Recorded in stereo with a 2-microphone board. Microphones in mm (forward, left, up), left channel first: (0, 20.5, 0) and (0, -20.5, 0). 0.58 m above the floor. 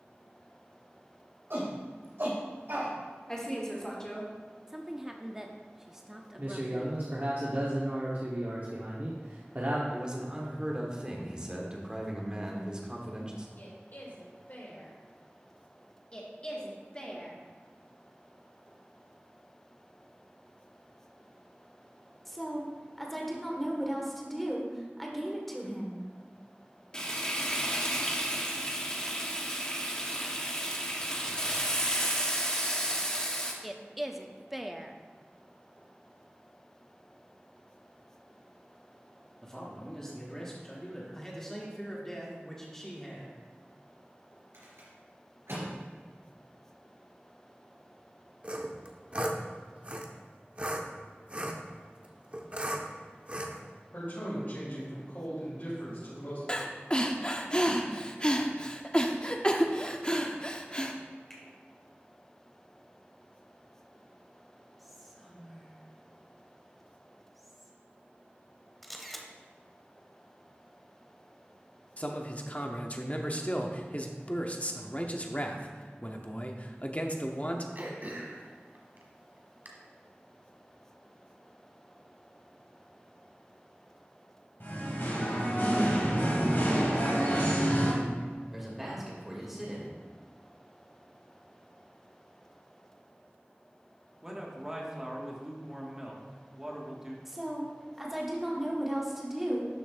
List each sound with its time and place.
1.5 s a shout: 70° right (ahead or behind), 4 m; by 2.9 s 55° right (ahead or behind), 2.5 m
3.3 s a woman speaking: 15° left (ahead or behind), 1.9 m
4.7 s a woman speaking: 10° right (ahead or behind), 0.6 m
6.4 s a man speaking: 50° right (ahead or behind), 1.1 m
9.9 s a man speaking: 20° right (ahead or behind), 1.4 m
13.6 s a woman speaking: 45° left (ahead or behind), 2.5 m
16.1 s a woman speaking: 20° left (ahead or behind), 1.4 m
22.2 s a woman speaking: centre (ahead or behind), 1.5 m
26.9 s frying: 20° left (ahead or behind), 1.1 m
33.6 s a woman speaking: 5° right (ahead or behind), 0.6 m
39.4 s a man speaking: 15° left (ahead or behind), 1.2 m
41.1 s a man speaking: 10° left (ahead or behind), 1.5 m
44.5 s a rattle: 80° right, 3.5 m
48.4 s sawing: 30° right (ahead or behind), 0.7 m
53.9 s a man speaking: 55° left (ahead or behind), 3.5 m
56.5 s breathing: 20° left (ahead or behind), 0.6 m
61.3 s a finger snap: 10° left (ahead or behind), 2 m
64.8 s whispering: centre (ahead or behind), 1.7 m
68.8 s a camera shutter: 5° left (ahead or behind), 0.9 m
72.0 s a man speaking: 35° left (ahead or behind), 0.8 m
77.8 s throat clearing: 45° right (ahead or behind), 1.3 m
84.6 s singing: 55° left (ahead or behind), 2 m
88.5 s a man speaking: 5° right (ahead or behind), 2.5 m
94.2 s a man speaking: 15° right (ahead or behind), 1.4 m
97.2 s a woman speaking: 10° right (ahead or behind), 1.7 m